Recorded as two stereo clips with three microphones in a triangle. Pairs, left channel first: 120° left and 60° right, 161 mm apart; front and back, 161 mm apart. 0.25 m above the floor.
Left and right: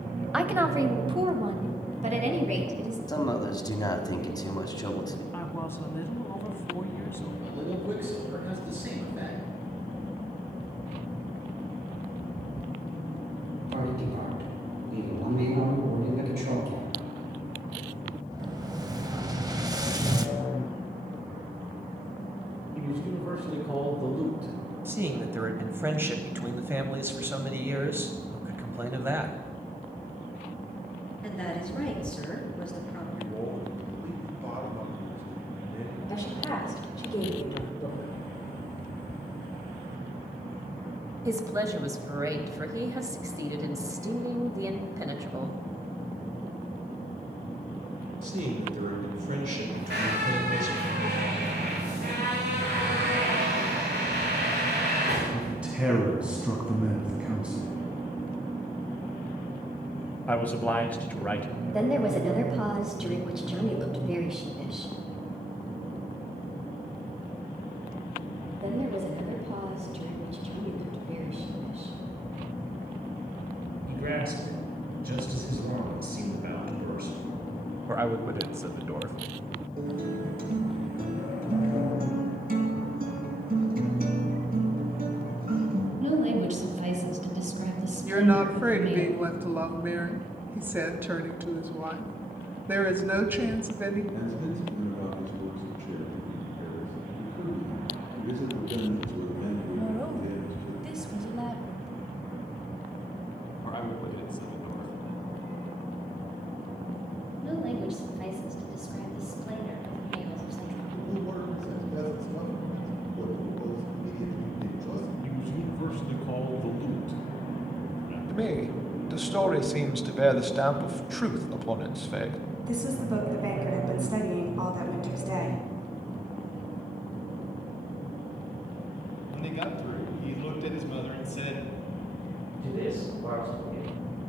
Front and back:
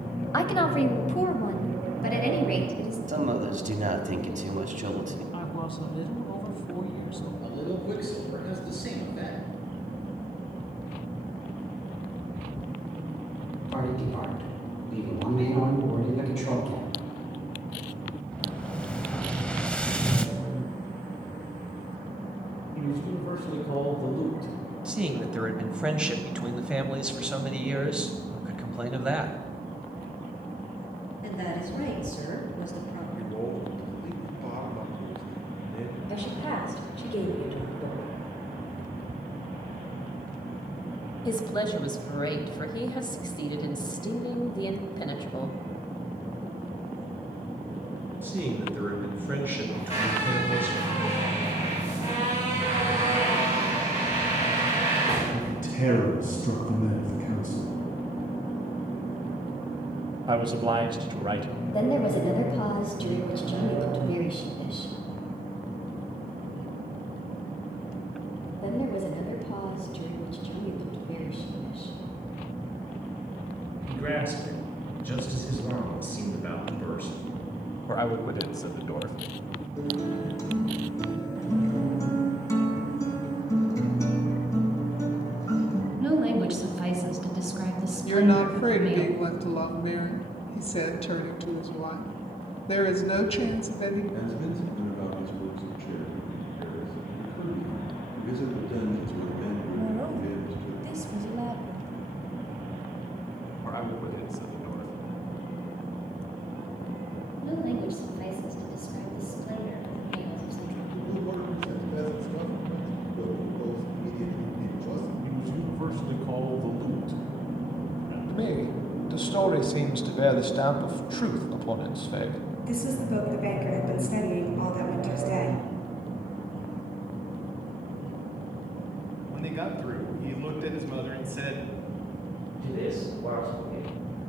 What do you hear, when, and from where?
0.3 s a woman speaking: 20° left, 0.9 m; by 3.0 s 20° right, 2.5 m
3.1 s a man speaking: straight behind, 1.5 m
5.3 s a woman speaking: 45° left, 1.4 m
7.4 s a man speaking: 15° left, 4 m
13.7 s a man speaking: 50° right, 8 m
18.3 s an explosion: 75° right, 0.7 m
22.7 s a man speaking: 20° left, 8 m
24.9 s a man speaking: 105° right, 1.3 m
31.2 s a woman speaking: 35° left, 5 m
33.1 s a man speaking: 15° left, 3.5 m
36.1 s a woman speaking: 50° left, 5.5 m
41.2 s a woman speaking: 20° right, 1.1 m
48.2 s a man speaking: 80° right, 3 m
49.7 s a squeak: 50° right, 4 m
55.3 s a man speaking: 20° left, 1.8 m
60.3 s a man speaking: 170° right, 1.1 m
61.7 s a woman speaking: 25° left, 1.2 m
68.6 s a woman speaking: 35° right, 1.3 m
73.9 s a man speaking: 80° right, 3.5 m
77.9 s a man speaking: 20° right, 1.0 m
79.8 s a guitar: 70° right, 2.5 m
86.0 s a woman speaking: 95° right, 2.5 m
88.0 s a woman speaking: 10° left, 1.1 m
94.1 s a man speaking: 15° right, 4.5 m
99.8 s a woman speaking: 140° right, 1.3 m
103.6 s a man speaking: 65° left, 1.8 m
107.4 s a woman speaking: 25° left, 5.5 m
110.9 s a man speaking: 10° left, 5.5 m
115.2 s a man speaking: 125° left, 1.5 m
118.3 s a man speaking: 30° left, 1.1 m
122.7 s a woman speaking: straight ahead, 2.5 m
129.3 s a man speaking: 110° left, 2.0 m
132.6 s a man speaking: 5° left, 7 m